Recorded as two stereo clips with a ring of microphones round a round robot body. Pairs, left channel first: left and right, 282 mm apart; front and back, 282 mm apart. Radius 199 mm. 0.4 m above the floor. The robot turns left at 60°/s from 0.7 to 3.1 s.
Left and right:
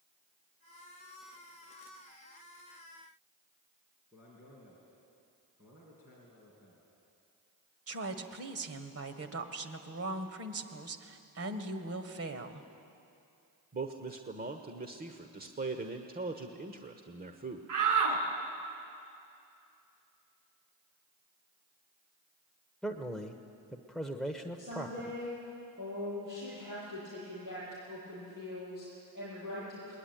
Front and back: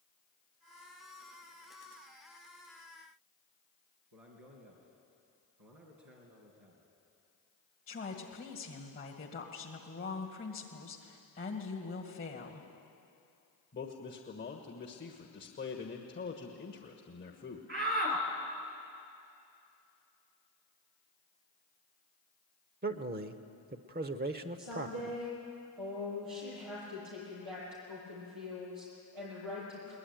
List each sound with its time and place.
4.1 s a man speaking: 175° right, 3.5 m
7.9 s a woman speaking: 65° right, 1.9 m
13.7 s a man speaking: 50° right, 1.2 m
17.7 s a shout: 115° right, 4 m
22.8 s a man speaking: 175° left, 0.9 m
24.6 s a woman speaking: 155° right, 9.5 m